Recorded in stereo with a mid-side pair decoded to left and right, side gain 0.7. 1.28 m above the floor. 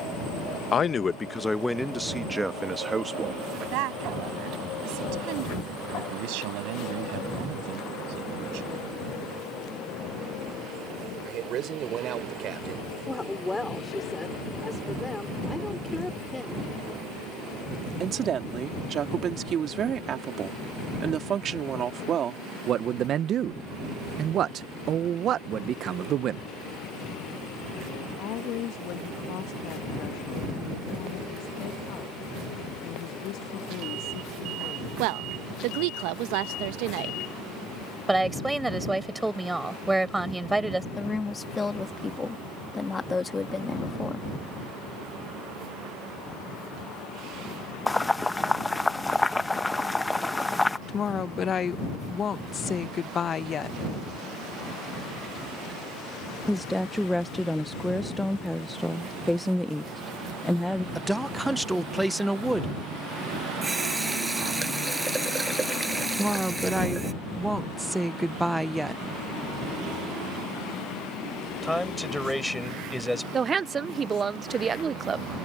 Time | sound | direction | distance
0.7 | a man speaking | 35° left | ?
3.5 | a woman speaking | 65° right | ?
5.9 | a man speaking | 70° right | ?
11.2 | a man speaking | 50° right | ?
13.1 | a woman speaking | 10° left | ?
18.0 | a woman speaking | 40° right | ?
22.7 | a man speaking | 45° right | ?
28.2 | a woman speaking | 60° left | ?
35.0 | a woman speaking | 70° right | ?
38.1 | a woman speaking | 10° right | ?
41.0 | a woman speaking | 15° left | ?
47.9 | boiling | 10° left | ?
50.9 | a woman speaking | 35° left | ?
56.5 | a woman speaking | straight ahead | ?
61.0 | a man speaking | 5° right | ?
63.6 | a running tap | 15° right | ?
66.1 | a woman speaking | 5° right | ?
71.6 | a man speaking | straight ahead | ?
73.3 | a woman speaking | 30° right | ?